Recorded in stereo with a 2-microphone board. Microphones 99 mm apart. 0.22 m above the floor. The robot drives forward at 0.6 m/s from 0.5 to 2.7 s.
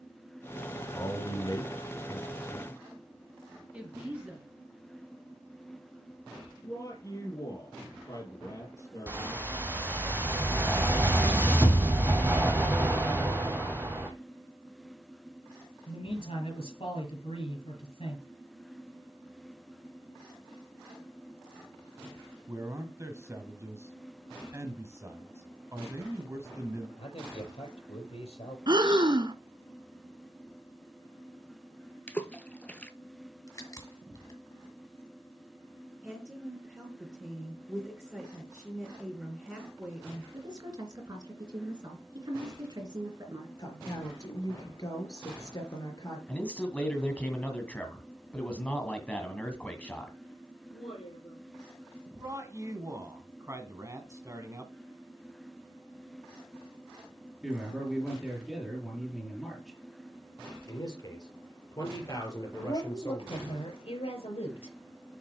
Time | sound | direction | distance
0.9 | a man speaking | 35° left (ahead or behind) | 1.9 m
3.7 | a woman speaking | 10° right (ahead or behind) | 3.5 m
6.6 | a man speaking | 35° left (ahead or behind) | 2.5 m
9.1 | a whoosh | 20° right (ahead or behind) | 1.6 m
15.9 | a man speaking | 70° left (ahead or behind) | 4.5 m
22.5 | a man speaking | 30° right (ahead or behind) | 1.1 m
27.0 | a man speaking | 75° left (ahead or behind) | 5.5 m
28.7 | breathing | 50° right (ahead or behind) | 0.6 m
32.1 | a splash | 15° left (ahead or behind) | 0.9 m
33.5 | a crack | 35° left (ahead or behind) | 2.0 m
36.0 | a woman speaking | 15° right (ahead or behind) | 3.5 m
40.3 | a woman speaking | 45° right (ahead or behind) | 3.5 m
43.6 | a woman speaking | 40° left (ahead or behind) | 4 m
46.3 | a man speaking | 15° left (ahead or behind) | 1.9 m
50.7 | a woman speaking | 80° left | 5 m
52.2 | a man speaking | 30° right (ahead or behind) | 1.8 m
57.4 | a man speaking | 10° right (ahead or behind) | 4 m
60.7 | a man speaking | 40° left (ahead or behind) | 5 m
62.6 | a woman speaking | 75° left (ahead or behind) | 4.5 m